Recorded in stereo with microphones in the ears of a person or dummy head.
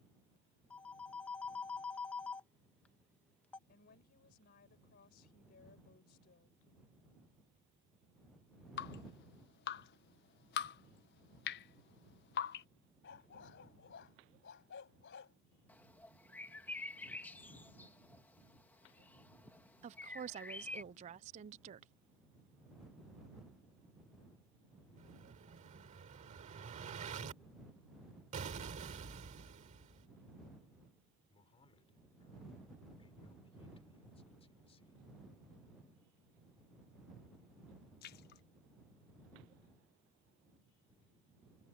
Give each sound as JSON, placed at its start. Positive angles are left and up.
{"t": 0.7, "sound": "a phone ringing", "side_deg": 5}
{"t": 3.7, "sound": "a woman speaking", "side_deg": 55}
{"t": 8.8, "sound": "dripping", "side_deg": 65}
{"t": 13.0, "sound": "a dog barking", "side_deg": 70}
{"t": 15.7, "sound": "a bird", "side_deg": 10}
{"t": 19.8, "sound": "a woman speaking", "side_deg": -40}
{"t": 25.0, "sound": "an explosion", "side_deg": -45}
{"t": 31.3, "sound": "a man speaking", "side_deg": 35}
{"t": 38.0, "sound": "a splash", "side_deg": 55}